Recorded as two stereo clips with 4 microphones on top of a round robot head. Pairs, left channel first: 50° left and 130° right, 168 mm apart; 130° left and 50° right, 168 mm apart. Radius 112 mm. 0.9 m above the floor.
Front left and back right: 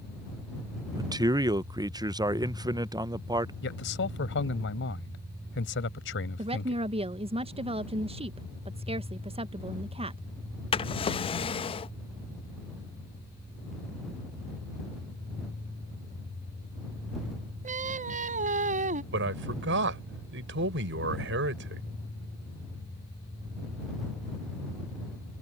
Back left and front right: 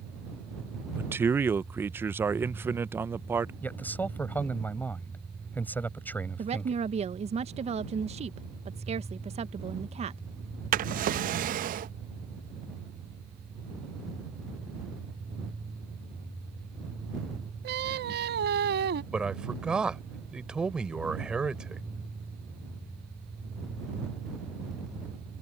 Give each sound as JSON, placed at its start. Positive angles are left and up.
{"t": 1.0, "sound": "a man speaking", "azimuth_deg": -110}
{"t": 3.6, "sound": "a man speaking", "azimuth_deg": 50}
{"t": 6.4, "sound": "a woman speaking", "azimuth_deg": -85}
{"t": 10.7, "sound": "a drawer", "azimuth_deg": -10}
{"t": 17.6, "sound": "singing", "azimuth_deg": -80}
{"t": 19.1, "sound": "a man speaking", "azimuth_deg": -135}